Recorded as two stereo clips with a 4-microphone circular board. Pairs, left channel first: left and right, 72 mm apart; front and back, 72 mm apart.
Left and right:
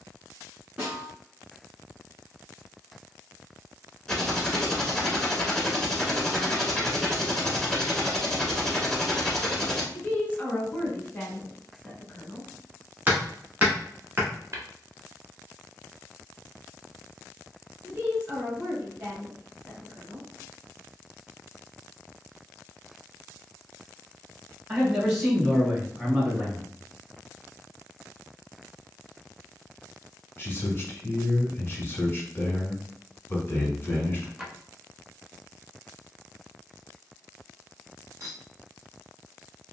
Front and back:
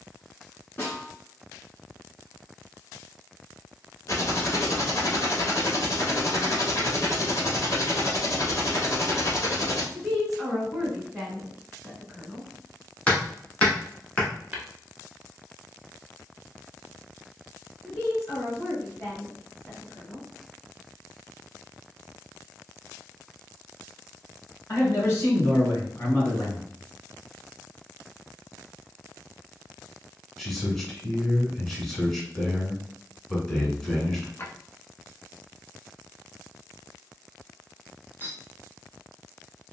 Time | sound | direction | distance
0.8 | a snare drum | 35° right | 1.7 m
4.1 | typing on a keyboard | 5° left | 1.0 m
9.9 | a woman speaking | 100° left | 1.0 m
13.1 | hammering | 50° right | 1.3 m
14.5 | tapping | 115° right | 0.9 m
17.8 | a woman speaking | 35° right | 1.9 m
24.7 | a man speaking | 35° right | 2.0 m
30.4 | a man speaking | 80° left | 1.1 m
34.4 | a drawer | 15° right | 0.7 m
38.2 | a clink | 60° right | 1.5 m